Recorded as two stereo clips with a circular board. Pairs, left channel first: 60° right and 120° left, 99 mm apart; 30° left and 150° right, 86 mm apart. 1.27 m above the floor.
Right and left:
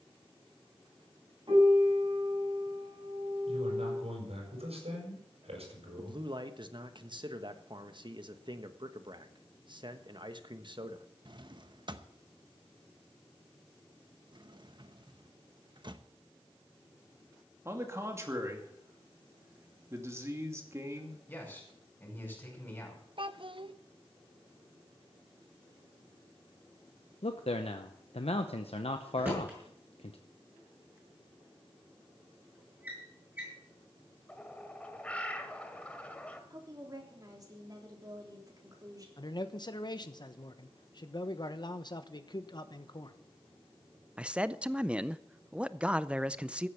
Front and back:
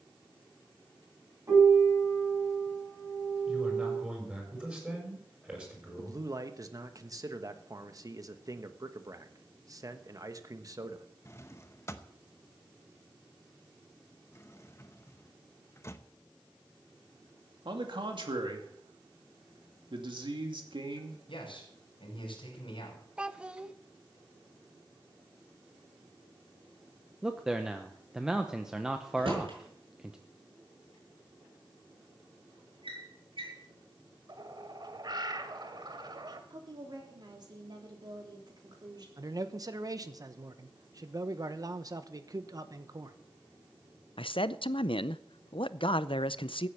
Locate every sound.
1.5 s a piano: 160° left, 8 m
3.5 s a man speaking: 135° left, 7 m
6.0 s a man speaking: 160° left, 1.2 m
11.2 s a drawer: 85° left, 0.7 m
17.6 s a man speaking: 175° right, 2.5 m
21.3 s a man speaking: 10° left, 5.5 m
23.2 s a child speaking: 135° left, 0.8 m
27.2 s a man speaking: 65° right, 0.9 m
29.2 s a drawer: 165° right, 6.5 m
34.3 s a bird: 135° right, 1.6 m
36.5 s a woman speaking: 175° left, 3.5 m
39.2 s a man speaking: 105° right, 1.1 m
44.2 s a man speaking: 40° left, 0.6 m